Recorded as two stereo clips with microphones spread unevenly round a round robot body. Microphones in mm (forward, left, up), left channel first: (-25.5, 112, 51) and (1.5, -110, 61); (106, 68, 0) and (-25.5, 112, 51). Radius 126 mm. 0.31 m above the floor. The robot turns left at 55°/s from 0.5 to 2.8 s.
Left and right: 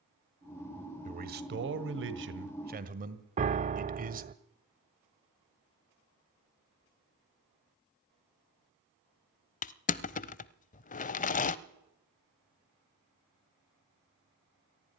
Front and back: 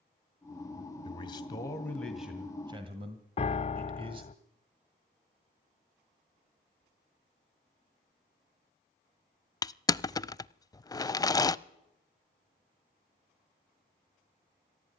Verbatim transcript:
To restore religion, gentlemen, it is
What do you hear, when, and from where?
1.1 s a man speaking: 30° right, 1.7 m; by 4.3 s 130° right, 1.7 m
3.4 s a piano: 25° right, 0.6 m
9.6 s crushing: 40° left, 0.5 m